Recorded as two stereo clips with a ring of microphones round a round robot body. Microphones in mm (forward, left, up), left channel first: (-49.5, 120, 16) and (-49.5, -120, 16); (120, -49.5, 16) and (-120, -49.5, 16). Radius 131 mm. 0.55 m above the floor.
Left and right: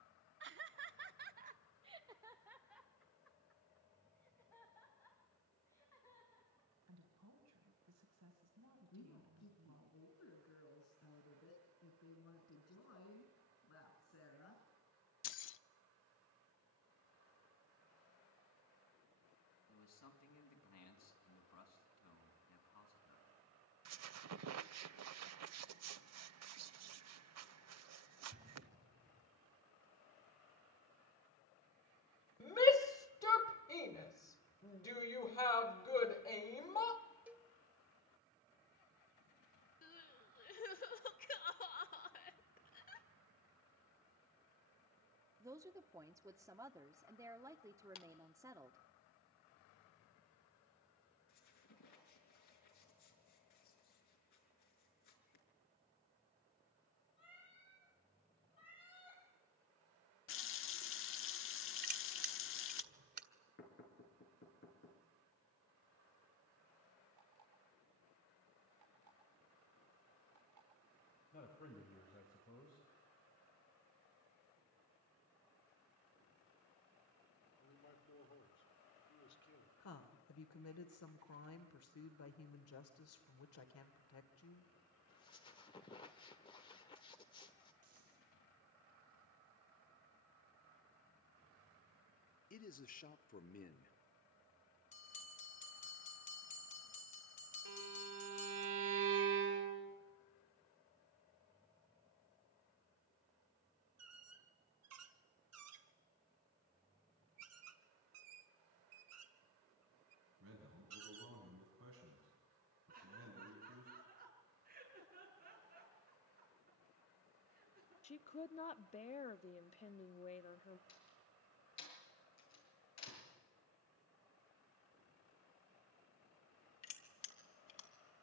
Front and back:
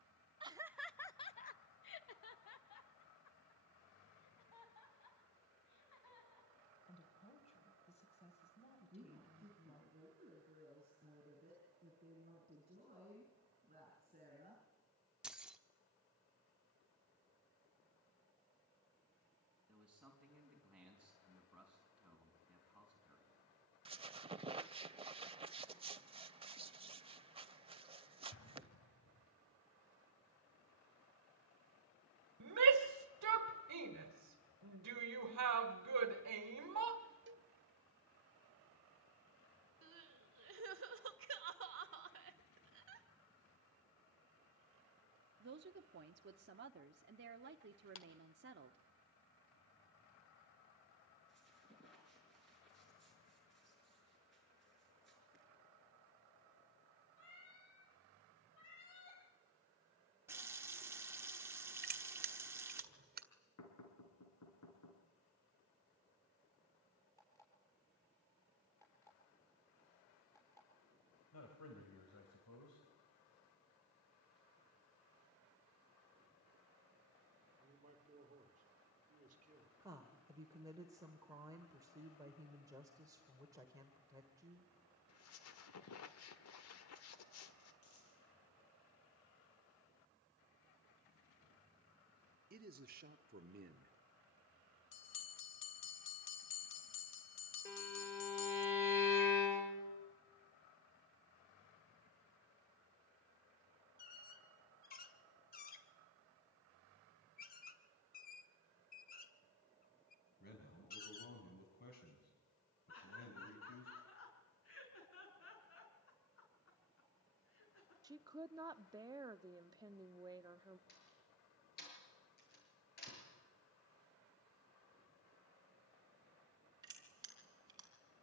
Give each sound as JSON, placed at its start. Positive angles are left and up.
{"t": 0.4, "sound": "laughter", "azimuth_deg": -115, "distance_m": 0.9}
{"t": 6.9, "sound": "a woman speaking", "azimuth_deg": -65, "distance_m": 4.0}
{"t": 8.9, "sound": "a woman speaking", "azimuth_deg": 115, "distance_m": 6.5}
{"t": 15.2, "sound": "keys jangling", "azimuth_deg": 95, "distance_m": 0.7}
{"t": 19.7, "sound": "a man speaking", "azimuth_deg": 95, "distance_m": 5.0}
{"t": 23.9, "sound": "a squeak", "azimuth_deg": -110, "distance_m": 0.8}
{"t": 28.3, "sound": "an explosion", "azimuth_deg": -35, "distance_m": 2.0}
{"t": 32.4, "sound": "a shout", "azimuth_deg": 155, "distance_m": 1.8}
{"t": 37.3, "sound": "a cowbell", "azimuth_deg": -175, "distance_m": 0.9}
{"t": 39.8, "sound": "crying", "azimuth_deg": 140, "distance_m": 1.5}
{"t": 45.4, "sound": "a woman speaking", "azimuth_deg": -165, "distance_m": 0.9}
{"t": 48.0, "sound": "a clap", "azimuth_deg": 40, "distance_m": 1.7}
{"t": 51.3, "sound": "a squeak", "azimuth_deg": 90, "distance_m": 6.0}
{"t": 57.2, "sound": "a cat meowing", "azimuth_deg": 20, "distance_m": 7.5}
{"t": 60.3, "sound": "a running tap", "azimuth_deg": 100, "distance_m": 0.9}
{"t": 61.8, "sound": "crushing", "azimuth_deg": -135, "distance_m": 1.8}
{"t": 63.6, "sound": "knocking", "azimuth_deg": 35, "distance_m": 4.5}
{"t": 67.2, "sound": "an alarm clock", "azimuth_deg": -80, "distance_m": 7.0}
{"t": 71.3, "sound": "a man speaking", "azimuth_deg": 30, "distance_m": 3.5}
{"t": 77.6, "sound": "a man speaking", "azimuth_deg": 120, "distance_m": 2.5}
{"t": 79.8, "sound": "a woman speaking", "azimuth_deg": 105, "distance_m": 2.0}
{"t": 85.1, "sound": "a squeak", "azimuth_deg": 20, "distance_m": 1.4}
{"t": 87.8, "sound": "a dropped coin", "azimuth_deg": -25, "distance_m": 8.5}
{"t": 92.5, "sound": "a man speaking", "azimuth_deg": 135, "distance_m": 1.0}
{"t": 94.9, "sound": "a bell", "azimuth_deg": 30, "distance_m": 2.5}
{"t": 97.7, "sound": "a violin", "azimuth_deg": -80, "distance_m": 9.5}
{"t": 104.0, "sound": "a squeak", "azimuth_deg": -55, "distance_m": 1.6}
{"t": 110.4, "sound": "a man speaking", "azimuth_deg": -50, "distance_m": 5.0}
{"t": 112.9, "sound": "laughter", "azimuth_deg": -30, "distance_m": 5.0}
{"t": 118.0, "sound": "a woman speaking", "azimuth_deg": 120, "distance_m": 0.7}
{"t": 120.9, "sound": "a door slam", "azimuth_deg": 60, "distance_m": 8.0}
{"t": 126.8, "sound": "crushing", "azimuth_deg": 105, "distance_m": 3.0}